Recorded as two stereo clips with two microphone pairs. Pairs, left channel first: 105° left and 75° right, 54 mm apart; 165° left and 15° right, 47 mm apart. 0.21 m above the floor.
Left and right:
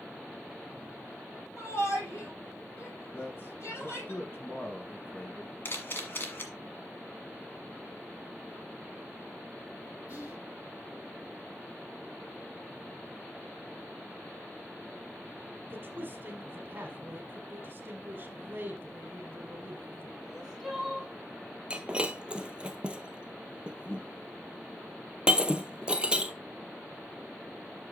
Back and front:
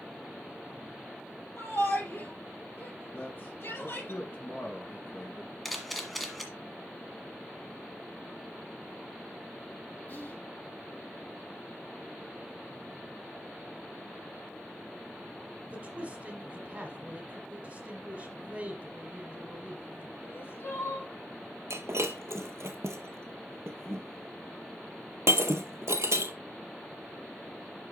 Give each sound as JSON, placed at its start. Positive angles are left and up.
{"t": 1.6, "sound": "a shout", "azimuth_deg": 135, "distance_m": 5.5}
{"t": 3.1, "sound": "a man speaking", "azimuth_deg": 135, "distance_m": 2.0}
{"t": 5.7, "sound": "a camera shutter", "azimuth_deg": 80, "distance_m": 1.5}
{"t": 10.1, "sound": "whispering", "azimuth_deg": 130, "distance_m": 6.0}
{"t": 15.7, "sound": "a man speaking", "azimuth_deg": -55, "distance_m": 1.2}
{"t": 20.2, "sound": "crying", "azimuth_deg": -165, "distance_m": 2.0}
{"t": 21.7, "sound": "breaking glass", "azimuth_deg": -5, "distance_m": 0.6}